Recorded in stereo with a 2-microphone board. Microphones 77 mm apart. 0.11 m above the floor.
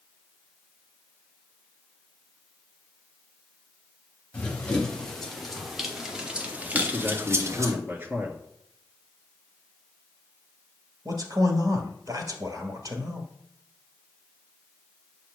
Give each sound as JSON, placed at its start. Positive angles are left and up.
{"t": 4.3, "sound": "running footsteps", "side_deg": 15, "distance_m": 3.0}
{"t": 6.7, "sound": "a man speaking", "side_deg": -30, "distance_m": 1.9}
{"t": 11.1, "sound": "a man speaking", "side_deg": -55, "distance_m": 1.9}